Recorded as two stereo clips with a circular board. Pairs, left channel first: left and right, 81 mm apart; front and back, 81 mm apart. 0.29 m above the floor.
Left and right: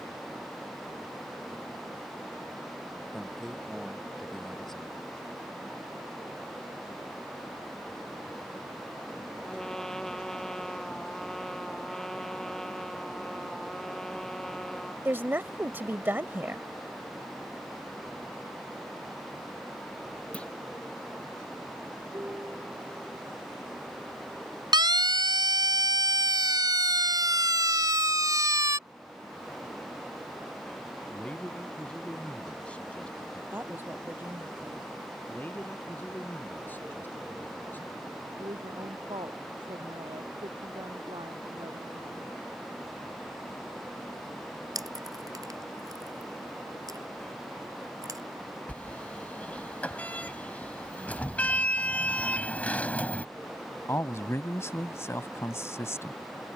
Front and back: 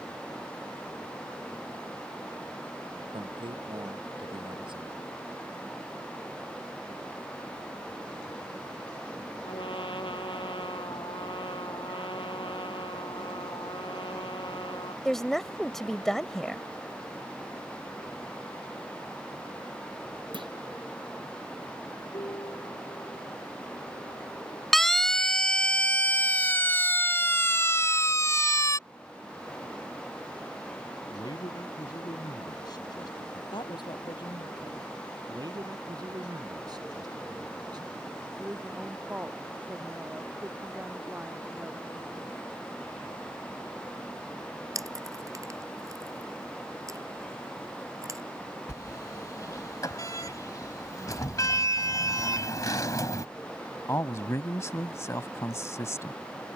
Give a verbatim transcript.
Complete on to the horizon. There's nothing to be done here. That was what the game was. Waited up to the windows. It was your own fault, said Noah, pushing down the blind and letting him in. All was rigorously self-consistent.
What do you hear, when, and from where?
3.1 s a man speaking: 175° left
9.4 s a trumpet: 5° left
15.1 s a woman speaking: 80° right
20.3 s a clunk: 165° left
22.1 s a piano: 30° right
24.7 s a siren: 85° right; by 28.8 s 45° right
31.1 s a man speaking: 15° left
33.5 s a woman speaking: 25° right
35.3 s a man speaking: 155° left
38.4 s a woman speaking: 110° right
44.8 s chewing: 130° right
48.7 s a sliding door: 25° left
53.9 s a man speaking: 45° left